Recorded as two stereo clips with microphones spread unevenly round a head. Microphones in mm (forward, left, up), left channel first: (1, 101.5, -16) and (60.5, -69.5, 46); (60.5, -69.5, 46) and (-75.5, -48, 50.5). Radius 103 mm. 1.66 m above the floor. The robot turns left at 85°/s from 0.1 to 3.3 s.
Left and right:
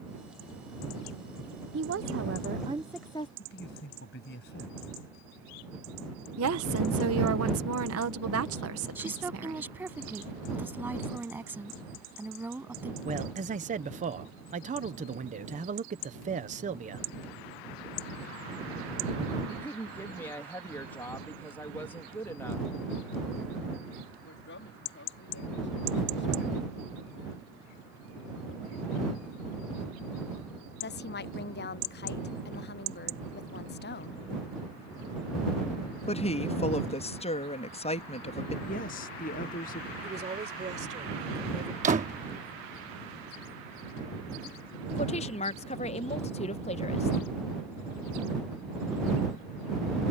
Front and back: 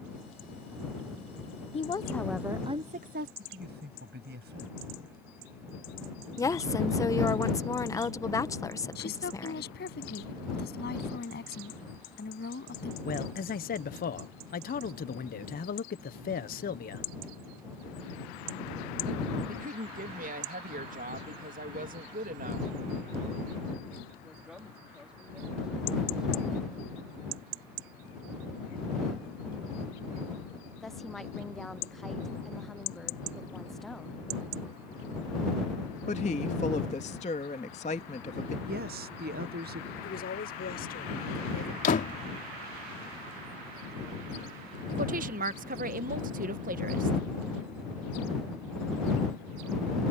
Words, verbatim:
He was, however, unsuccessful. What do you think will be the effect? Yes, and so you are once more an eligible bachelor, said She spoke Mary. English perfectly, with a slight foreign accent, and a roll of the... Well, as I said before, I toddled to the window to have a look at the fair Sylvia. He couldn't give me a heavier job because I wasn't good enough. Thus he might bring down the kite and the hummingbird with one stone. But he, full of the stir and excitement of a bit... Yes, the others... He was always blustering. Quotation marks cover a multitude of plagiarists.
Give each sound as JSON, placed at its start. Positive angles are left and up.
{"t": 1.7, "sound": "a woman speaking", "azimuth_deg": -50}
{"t": 3.4, "sound": "a man speaking", "azimuth_deg": 150}
{"t": 6.4, "sound": "a woman speaking", "azimuth_deg": -75}
{"t": 8.9, "sound": "a woman speaking", "azimuth_deg": 5}
{"t": 13.1, "sound": "a man speaking", "azimuth_deg": -25}
{"t": 19.5, "sound": "a woman speaking", "azimuth_deg": -170}
{"t": 24.2, "sound": "a woman speaking", "azimuth_deg": 85}
{"t": 30.8, "sound": "a woman speaking", "azimuth_deg": 80}
{"t": 36.1, "sound": "a woman speaking", "azimuth_deg": 45}
{"t": 38.6, "sound": "a woman speaking", "azimuth_deg": 165}
{"t": 40.0, "sound": "a woman speaking", "azimuth_deg": -15}
{"t": 41.8, "sound": "a door slam", "azimuth_deg": -30}
{"t": 45.0, "sound": "a woman speaking", "azimuth_deg": 180}